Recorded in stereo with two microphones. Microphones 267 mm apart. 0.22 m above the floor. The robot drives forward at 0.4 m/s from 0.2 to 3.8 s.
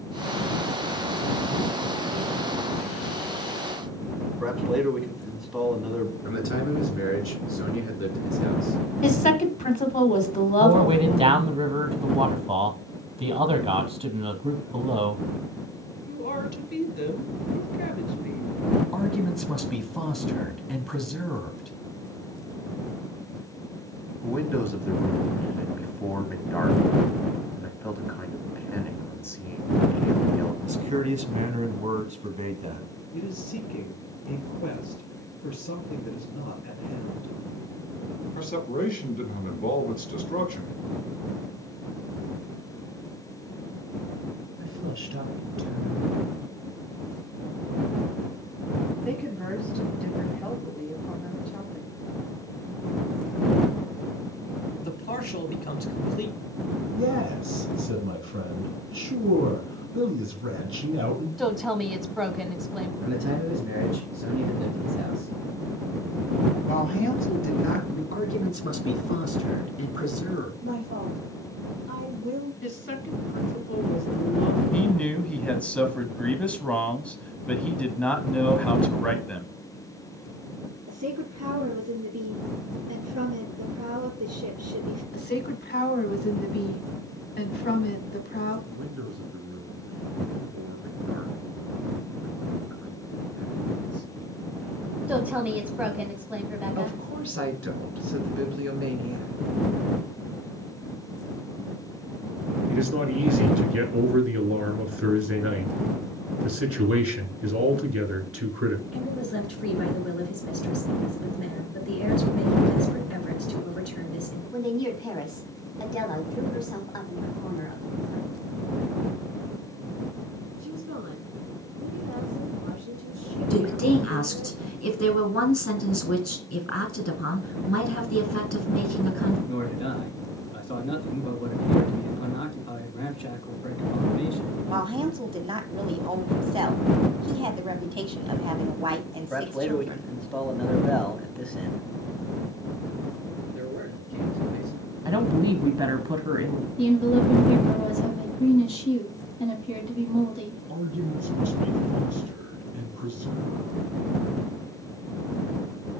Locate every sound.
4.4 s a man speaking: centre (ahead or behind), 1.5 m
6.2 s a man speaking: 55° left (ahead or behind), 2.5 m
9.0 s a woman speaking: 30° left (ahead or behind), 1.4 m
10.6 s a man speaking: 20° right (ahead or behind), 1.1 m
16.1 s a woman speaking: 40° left (ahead or behind), 1.7 m
18.9 s a man speaking: centre (ahead or behind), 1.3 m
24.2 s a man speaking: 10° left (ahead or behind), 1.1 m
30.6 s a man speaking: 25° right (ahead or behind), 1.2 m
33.1 s a man speaking: 65° left (ahead or behind), 2.5 m
38.4 s a man speaking: 30° left (ahead or behind), 1.9 m
44.6 s a woman speaking: 50° right (ahead or behind), 4 m
49.0 s a woman speaking: 5° left (ahead or behind), 1.4 m
54.8 s a man speaking: 35° left (ahead or behind), 1.4 m
57.0 s a man speaking: 50° right (ahead or behind), 3 m
61.4 s a woman speaking: centre (ahead or behind), 1.0 m
63.0 s a man speaking: 65° right (ahead or behind), 2.5 m
66.7 s a woman speaking: 50° left (ahead or behind), 3 m
68.1 s a man speaking: 55° left (ahead or behind), 1.7 m
70.6 s a woman speaking: 60° right (ahead or behind), 3.5 m
72.6 s a woman speaking: 50° left (ahead or behind), 1.7 m
74.7 s a man speaking: 5° left (ahead or behind), 1.1 m
80.9 s a woman speaking: 70° right (ahead or behind), 4 m
85.1 s a woman speaking: 40° left (ahead or behind), 1.2 m
88.7 s a man speaking: 65° right (ahead or behind), 3 m
95.1 s a woman speaking: 5° right (ahead or behind), 1.0 m
96.8 s a woman speaking: 60° right (ahead or behind), 2 m
102.7 s a man speaking: 60° right (ahead or behind), 2.5 m
108.9 s a woman speaking: 60° left (ahead or behind), 3.5 m
114.5 s a woman speaking: 15° left (ahead or behind), 1.6 m
120.6 s a woman speaking: 55° right (ahead or behind), 2.5 m
123.5 s a woman speaking: 60° left (ahead or behind), 2.5 m
129.5 s a man speaking: 20° left (ahead or behind), 1.9 m
134.7 s a woman speaking: 20° right (ahead or behind), 1.1 m
139.3 s a man speaking: 5° left (ahead or behind), 1.0 m
143.5 s a man speaking: 55° right (ahead or behind), 4 m
145.1 s a woman speaking: 15° right (ahead or behind), 1.1 m
146.8 s a woman speaking: 20° left (ahead or behind), 1.4 m
150.7 s a man speaking: 65° right (ahead or behind), 3 m